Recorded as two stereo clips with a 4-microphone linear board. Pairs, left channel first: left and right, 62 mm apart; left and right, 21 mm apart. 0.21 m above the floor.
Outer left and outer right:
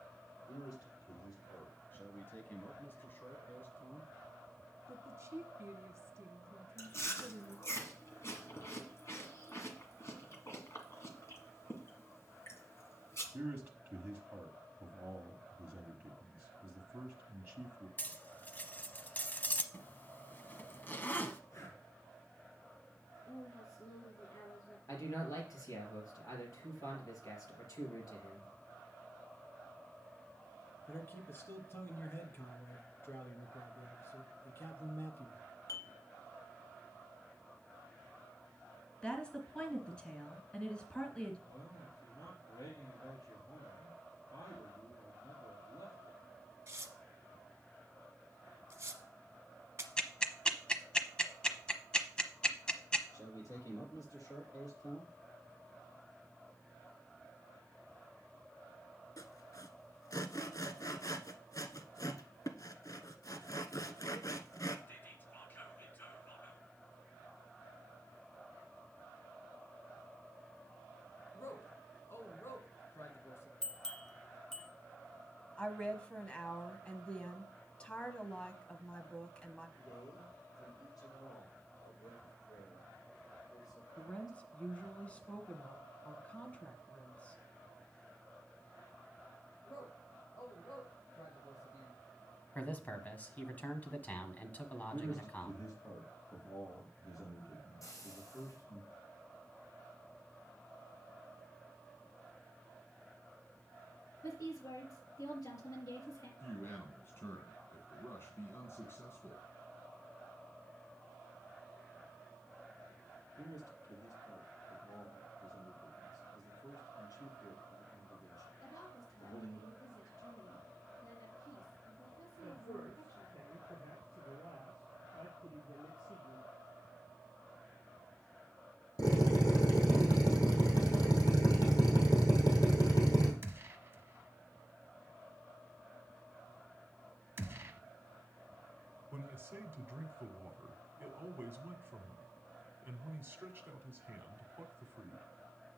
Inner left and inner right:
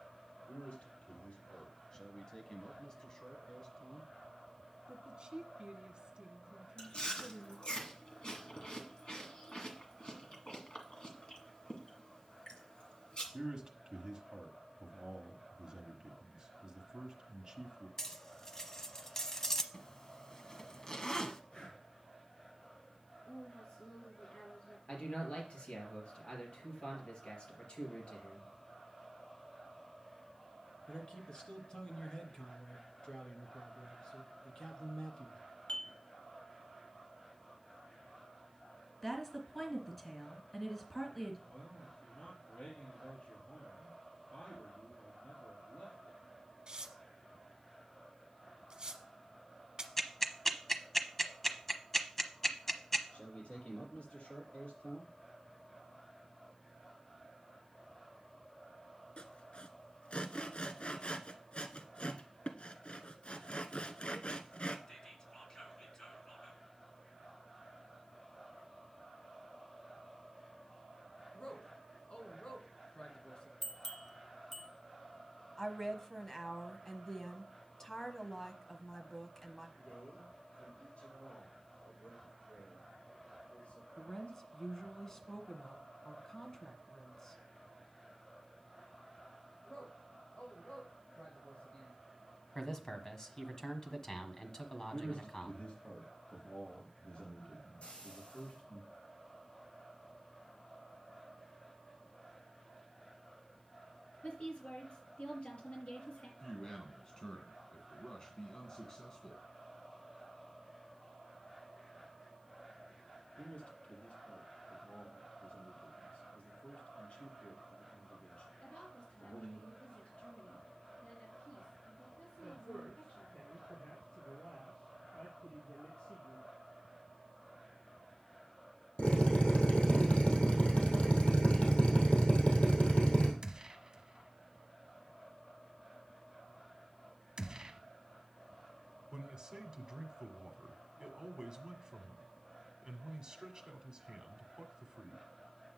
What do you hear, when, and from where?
0.5 s a man speaking: 75° left (ahead or behind), 5.5 m
1.9 s a man speaking: 35° left (ahead or behind), 1.3 m
4.9 s a woman speaking: 45° right (ahead or behind), 1.4 m
6.8 s chewing: 45° left (ahead or behind), 2.0 m
13.3 s a man speaking: 25° right (ahead or behind), 1.2 m
18.0 s cutlery clinking: 30° left (ahead or behind), 0.7 m
19.7 s a zipper: 30° left (ahead or behind), 0.9 m
21.5 s breathing: 55° left (ahead or behind), 3 m
23.3 s a woman speaking: 65° left (ahead or behind), 2.5 m
24.9 s a man speaking: 65° left (ahead or behind), 4 m
30.9 s a man speaking: 40° left (ahead or behind), 2.5 m
35.7 s dishes clattering: 60° left (ahead or behind), 1.8 m
39.0 s a woman speaking: 15° left (ahead or behind), 1.9 m
41.5 s a man speaking: 70° left (ahead or behind), 3.5 m
46.7 s tearing paper: 45° right (ahead or behind), 1.3 m
50.0 s ticking: 15° left (ahead or behind), 0.9 m
53.1 s a man speaking: 70° left (ahead or behind), 6.5 m
59.2 s sawing: 65° left (ahead or behind), 0.9 m
64.9 s whispering: 30° left (ahead or behind), 2.0 m
71.3 s a man speaking: 45° left (ahead or behind), 2 m
73.6 s a bell: 5° left (ahead or behind), 1.2 m
75.6 s a woman speaking: 20° left (ahead or behind), 1.1 m
79.8 s a man speaking: 75° left (ahead or behind), 6.5 m
84.0 s a woman speaking: 20° left (ahead or behind), 1.6 m
89.6 s a man speaking: 75° left (ahead or behind), 5 m
92.5 s a man speaking: 25° left (ahead or behind), 1.4 m
94.9 s a man speaking: 65° left (ahead or behind), 4 m
97.8 s frying: 60° left (ahead or behind), 7 m
104.2 s a woman speaking: 65° left (ahead or behind), 5 m
106.4 s a man speaking: 40° left (ahead or behind), 2.5 m
113.4 s a man speaking: 65° left (ahead or behind), 4 m
118.6 s a woman speaking: 65° left (ahead or behind), 5 m
122.4 s a man speaking: 60° left (ahead or behind), 4 m
129.0 s a drill: 80° left, 3 m
133.4 s a gunshot: 40° right (ahead or behind), 0.9 m
139.1 s a man speaking: 35° right (ahead or behind), 1.4 m